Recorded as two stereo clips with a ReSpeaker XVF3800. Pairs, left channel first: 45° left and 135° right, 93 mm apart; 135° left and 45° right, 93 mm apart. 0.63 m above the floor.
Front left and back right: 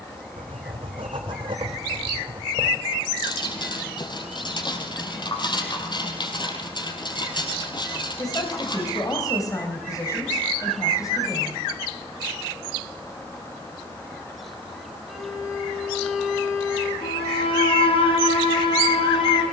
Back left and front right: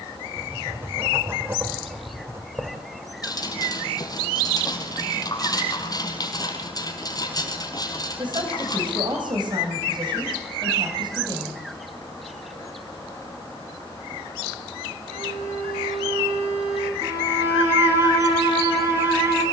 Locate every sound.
0.4 s writing: 110° right, 3 m
3.2 s dripping: 85° left, 3.5 m
8.2 s a woman speaking: 10° right, 4 m
15.1 s a violin: 50° right, 7 m
17.0 s a violin: 20° left, 7.5 m